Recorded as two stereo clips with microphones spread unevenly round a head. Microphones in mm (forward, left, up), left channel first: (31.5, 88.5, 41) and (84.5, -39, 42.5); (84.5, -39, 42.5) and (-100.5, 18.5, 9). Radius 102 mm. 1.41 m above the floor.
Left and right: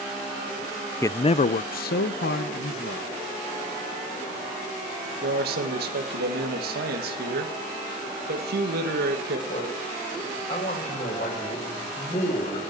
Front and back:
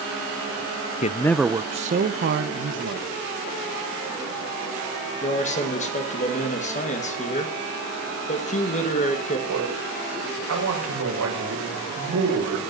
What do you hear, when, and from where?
1.0 s a man speaking: 40° left, 0.6 m; by 3.1 s 135° left, 1.8 m
5.2 s a man speaking: 70° right, 1.7 m
9.5 s a man speaking: 165° left, 6 m